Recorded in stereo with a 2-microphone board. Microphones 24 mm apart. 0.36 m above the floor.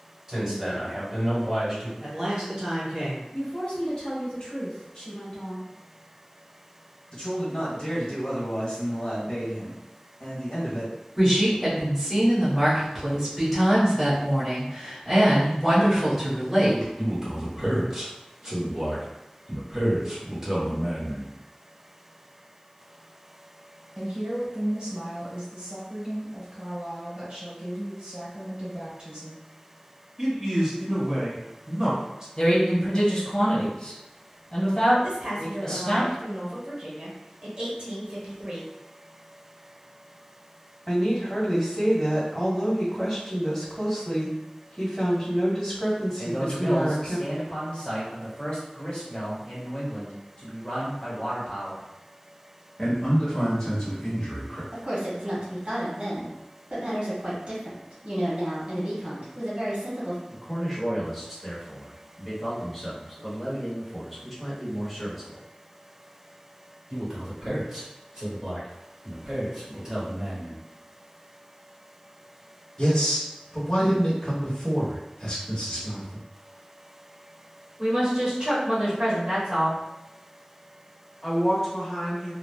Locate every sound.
0.3 s a man speaking: 10° right (ahead or behind), 2.0 m
2.0 s a man speaking: 30° right (ahead or behind), 1.1 m
3.3 s a woman speaking: 30° left (ahead or behind), 1.1 m
7.1 s a man speaking: 45° left (ahead or behind), 1.5 m
11.2 s a woman speaking: centre (ahead or behind), 1.1 m
17.0 s a man speaking: 15° right (ahead or behind), 0.8 m
23.9 s a woman speaking: 45° right (ahead or behind), 1.1 m
30.2 s a man speaking: 25° right (ahead or behind), 1.1 m
32.4 s a man speaking: 30° left (ahead or behind), 1.1 m
35.0 s a woman speaking: 40° right (ahead or behind), 1.0 m
40.9 s a woman speaking: 5° left (ahead or behind), 1.3 m
46.2 s a man speaking: 40° left (ahead or behind), 1.0 m
52.8 s a man speaking: 25° left (ahead or behind), 0.9 m
54.7 s a woman speaking: 50° right (ahead or behind), 1.5 m
60.3 s a man speaking: 5° left (ahead or behind), 1.2 m
66.9 s a man speaking: 20° right (ahead or behind), 1.2 m
72.8 s a man speaking: 30° left (ahead or behind), 0.9 m
77.8 s a woman speaking: 30° right (ahead or behind), 1.0 m
81.2 s a woman speaking: 10° left (ahead or behind), 1.0 m